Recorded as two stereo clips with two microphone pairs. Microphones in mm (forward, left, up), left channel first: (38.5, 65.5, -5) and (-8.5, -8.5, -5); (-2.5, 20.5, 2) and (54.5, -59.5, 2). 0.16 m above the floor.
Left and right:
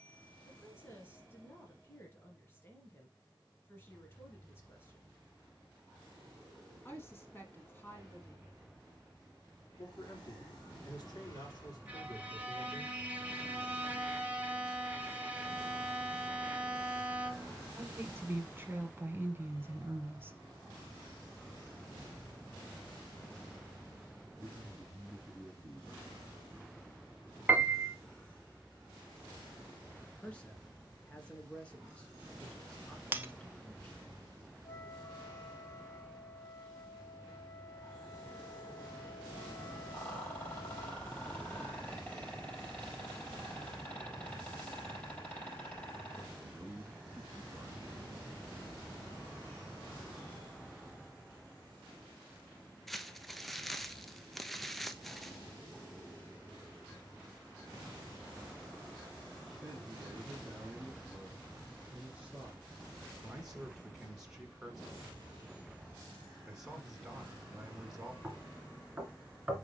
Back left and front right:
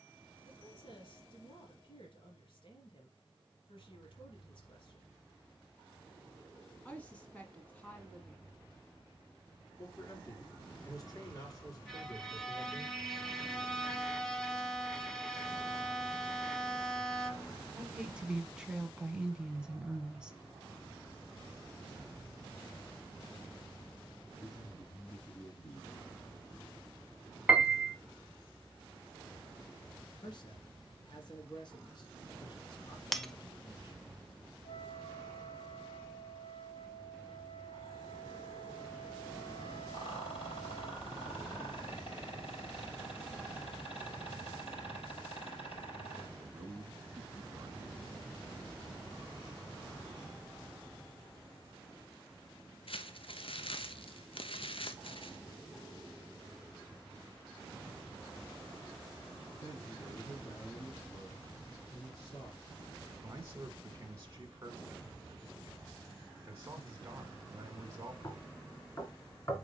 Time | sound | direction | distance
0.5 | a woman speaking | 120° left | 2.5 m
6.8 | a woman speaking | 65° left | 1.5 m
9.8 | a man speaking | 80° left | 3 m
11.9 | a violin | 155° right | 1.0 m
17.8 | a woman speaking | 120° right | 1.1 m
24.2 | a man speaking | 150° left | 2 m
27.5 | a piano | 90° right | 0.6 m
30.0 | a man speaking | 130° left | 1.8 m
33.1 | breaking glass | 145° right | 0.6 m
34.6 | a flute | 110° left | 0.6 m
39.9 | a rattle | 135° left | 4 m
46.4 | a man speaking | 70° right | 1.6 m
52.9 | crumpling | 145° left | 0.5 m
59.6 | a man speaking | 160° left | 1.7 m
63.2 | a man speaking | 45° right | 1.1 m
68.2 | knocking | 165° left | 1.7 m